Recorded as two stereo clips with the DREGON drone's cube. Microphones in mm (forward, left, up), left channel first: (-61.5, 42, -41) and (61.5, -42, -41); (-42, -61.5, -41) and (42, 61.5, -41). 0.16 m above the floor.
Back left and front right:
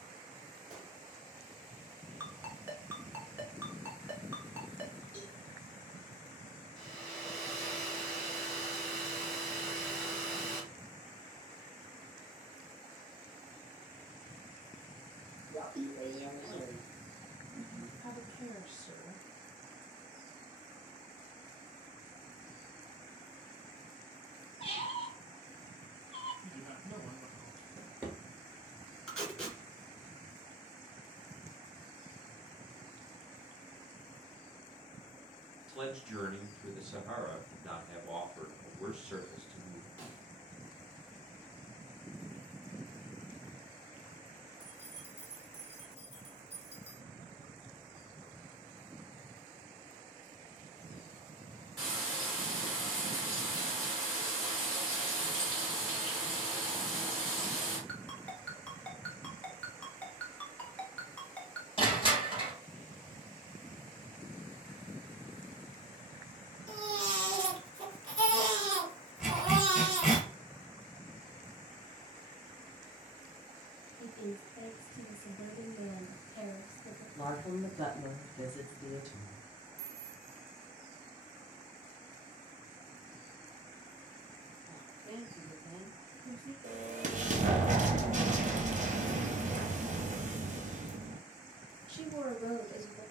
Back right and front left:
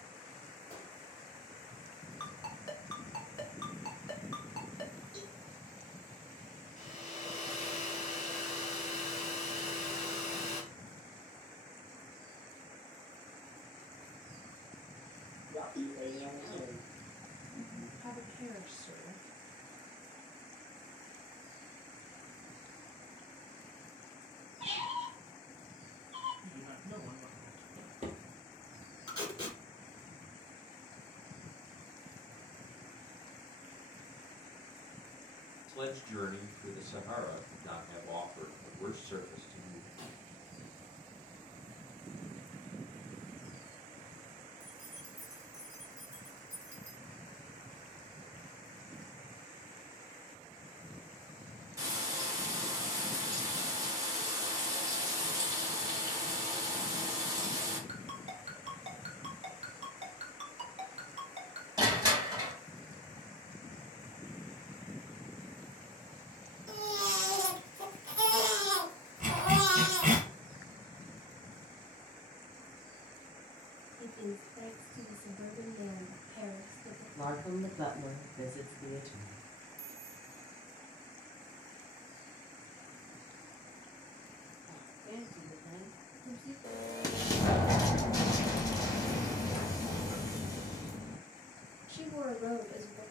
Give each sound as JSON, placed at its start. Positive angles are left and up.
{"t": 0.7, "sound": "a gunshot", "azimuth_deg": 40, "distance_m": 1.7}
{"t": 2.2, "sound": "a ringtone", "azimuth_deg": -90, "distance_m": 0.7}
{"t": 5.1, "sound": "a cowbell", "azimuth_deg": 30, "distance_m": 1.3}
{"t": 6.8, "sound": "a hair dryer", "azimuth_deg": -130, "distance_m": 1.3}
{"t": 15.5, "sound": "laughter", "azimuth_deg": -75, "distance_m": 1.2}
{"t": 18.0, "sound": "a woman speaking", "azimuth_deg": 135, "distance_m": 1.8}
{"t": 24.6, "sound": "a squeak", "azimuth_deg": 100, "distance_m": 0.9}
{"t": 26.4, "sound": "a man speaking", "azimuth_deg": 55, "distance_m": 1.9}
{"t": 27.8, "sound": "a drawer", "azimuth_deg": 45, "distance_m": 1.1}
{"t": 29.1, "sound": "tape being pulled", "azimuth_deg": -130, "distance_m": 1.5}
{"t": 35.7, "sound": "a man speaking", "azimuth_deg": -110, "distance_m": 1.0}
{"t": 40.0, "sound": "a snare drum", "azimuth_deg": -155, "distance_m": 1.5}
{"t": 44.6, "sound": "keys jangling", "azimuth_deg": 50, "distance_m": 1.5}
{"t": 51.8, "sound": "frying", "azimuth_deg": 55, "distance_m": 1.5}
{"t": 57.9, "sound": "a ringtone", "azimuth_deg": 70, "distance_m": 0.7}
{"t": 61.8, "sound": "crushing", "azimuth_deg": 110, "distance_m": 1.1}
{"t": 66.7, "sound": "a baby crying", "azimuth_deg": -5, "distance_m": 1.1}
{"t": 69.2, "sound": "a zipper", "azimuth_deg": 50, "distance_m": 1.3}
{"t": 74.0, "sound": "a woman speaking", "azimuth_deg": 110, "distance_m": 1.5}
{"t": 77.2, "sound": "a woman speaking", "azimuth_deg": 170, "distance_m": 1.7}
{"t": 79.8, "sound": "a chime", "azimuth_deg": 150, "distance_m": 1.0}
{"t": 84.7, "sound": "a woman speaking", "azimuth_deg": 25, "distance_m": 1.4}
{"t": 86.6, "sound": "an explosion", "azimuth_deg": -60, "distance_m": 0.8}
{"t": 91.9, "sound": "a woman speaking", "azimuth_deg": -5, "distance_m": 1.4}